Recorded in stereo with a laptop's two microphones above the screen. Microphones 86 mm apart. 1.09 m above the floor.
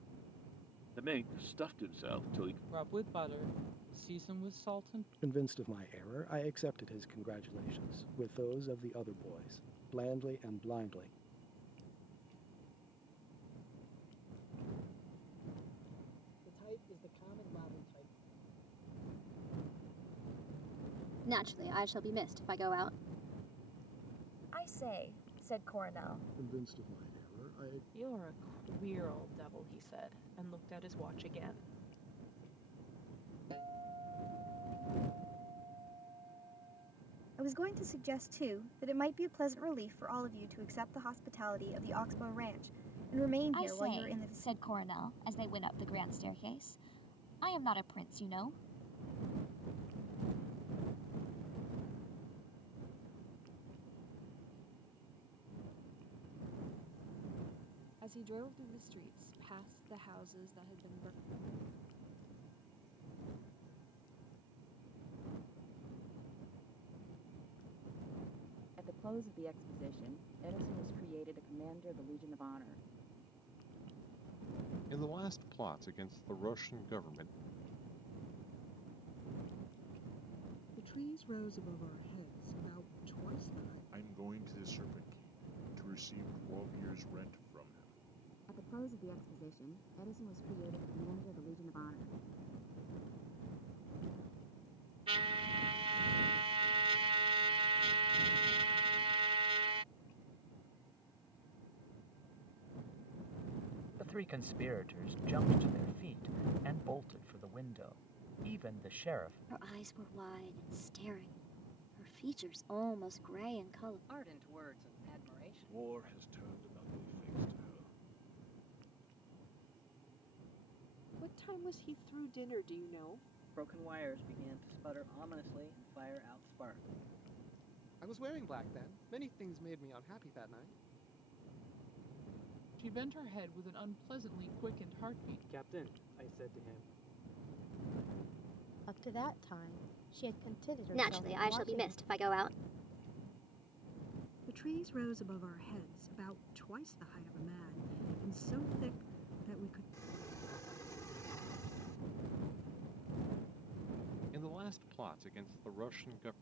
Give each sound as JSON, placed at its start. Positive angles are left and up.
{"t": 1.0, "sound": "a man speaking", "side_deg": -15}
{"t": 2.7, "sound": "a woman speaking", "side_deg": -75}
{"t": 5.2, "sound": "a man speaking", "side_deg": 15}
{"t": 16.4, "sound": "a man speaking", "side_deg": 85}
{"t": 21.2, "sound": "a woman speaking", "side_deg": -50}
{"t": 24.5, "sound": "a woman speaking", "side_deg": 30}
{"t": 26.4, "sound": "a man speaking", "side_deg": -60}
{"t": 27.9, "sound": "a woman speaking", "side_deg": 0}
{"t": 33.5, "sound": "a guitar", "side_deg": -65}
{"t": 37.4, "sound": "a woman speaking", "side_deg": -30}
{"t": 43.5, "sound": "a woman speaking", "side_deg": 75}
{"t": 58.0, "sound": "a woman speaking", "side_deg": -65}
{"t": 68.8, "sound": "a woman speaking", "side_deg": -15}
{"t": 74.9, "sound": "a man speaking", "side_deg": 45}
{"t": 80.8, "sound": "a woman speaking", "side_deg": 90}
{"t": 83.9, "sound": "a man speaking", "side_deg": -40}
{"t": 88.5, "sound": "a woman speaking", "side_deg": 30}
{"t": 95.1, "sound": "a trumpet", "side_deg": -85}
{"t": 104.0, "sound": "a man speaking", "side_deg": -15}
{"t": 109.5, "sound": "a woman speaking", "side_deg": 0}
{"t": 114.1, "sound": "a man speaking", "side_deg": -5}
{"t": 115.6, "sound": "a man speaking", "side_deg": -20}
{"t": 121.2, "sound": "a woman speaking", "side_deg": 75}
{"t": 123.6, "sound": "a man speaking", "side_deg": -25}
{"t": 128.0, "sound": "a man speaking", "side_deg": 5}
{"t": 132.8, "sound": "a woman speaking", "side_deg": -60}
{"t": 135.5, "sound": "a man speaking", "side_deg": 10}
{"t": 138.9, "sound": "a woman speaking", "side_deg": 50}
{"t": 140.9, "sound": "a woman speaking", "side_deg": -10}
{"t": 144.5, "sound": "a woman speaking", "side_deg": 10}
{"t": 149.9, "sound": "a sliding door", "side_deg": 35}
{"t": 154.3, "sound": "a man speaking", "side_deg": -15}